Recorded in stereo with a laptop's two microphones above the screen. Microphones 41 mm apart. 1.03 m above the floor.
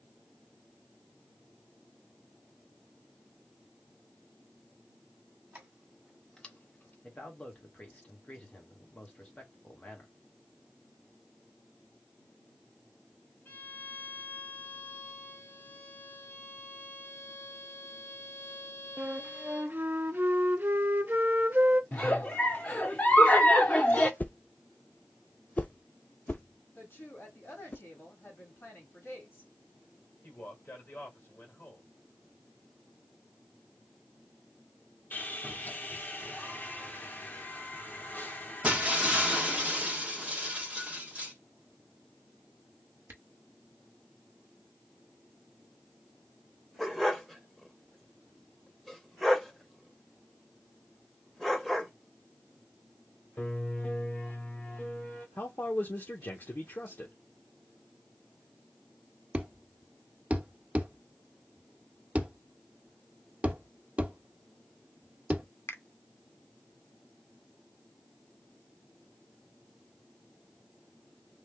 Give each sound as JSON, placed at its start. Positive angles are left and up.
{"t": 5.5, "sound": "keys jangling", "side_deg": -50, "distance_m": 1.1}
{"t": 7.0, "sound": "a man speaking", "side_deg": 30, "distance_m": 1.4}
{"t": 13.4, "sound": "a violin", "side_deg": 60, "distance_m": 1.9}
{"t": 19.0, "sound": "a flute", "side_deg": -55, "distance_m": 0.5}
{"t": 21.9, "sound": "a giggle", "side_deg": 45, "distance_m": 0.7}
{"t": 24.2, "sound": "a whoosh", "side_deg": 45, "distance_m": 0.6}
{"t": 26.8, "sound": "a woman speaking", "side_deg": 75, "distance_m": 1.6}
{"t": 30.2, "sound": "a man speaking", "side_deg": 60, "distance_m": 1.8}
{"t": 35.1, "sound": "sawing", "side_deg": 50, "distance_m": 1.0}
{"t": 38.6, "sound": "breaking glass", "side_deg": -35, "distance_m": 0.8}
{"t": 43.1, "sound": "a camera shutter", "side_deg": -85, "distance_m": 1.1}
{"t": 46.8, "sound": "a dog barking", "side_deg": 5, "distance_m": 0.8}
{"t": 53.4, "sound": "a piano", "side_deg": 45, "distance_m": 0.8}
{"t": 55.4, "sound": "a man speaking", "side_deg": 65, "distance_m": 0.7}
{"t": 59.3, "sound": "a thud", "side_deg": -35, "distance_m": 0.6}
{"t": 65.7, "sound": "a finger snap", "side_deg": 85, "distance_m": 0.6}